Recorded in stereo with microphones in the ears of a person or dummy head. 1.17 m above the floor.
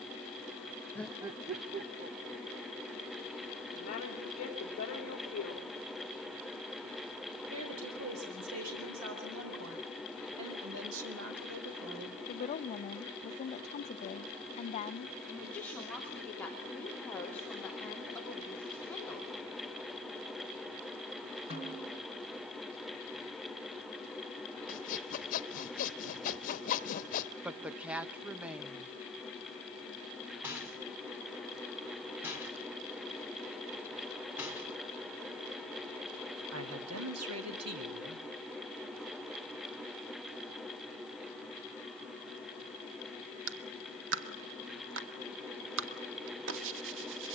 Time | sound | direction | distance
0.9 | laughter | 10° left (ahead or behind) | 0.6 m
3.7 | a woman speaking | 45° left (ahead or behind) | 3 m
7.5 | a woman speaking | 85° right | 4 m
10.6 | a woman speaking | 80° right | 2.5 m
12.3 | a woman speaking | 35° left (ahead or behind) | 0.7 m
15.3 | a woman speaking | 10° left (ahead or behind) | 3 m
21.5 | a snare drum | 30° right (ahead or behind) | 4 m
24.7 | sawing | 45° left (ahead or behind) | 0.9 m
27.4 | a woman speaking | 5° right (ahead or behind) | 0.8 m
30.4 | a rattle | 10° right (ahead or behind) | 1.1 m
36.5 | a man speaking | 80° right | 2.5 m
43.5 | a clap | 70° right (ahead or behind) | 1.3 m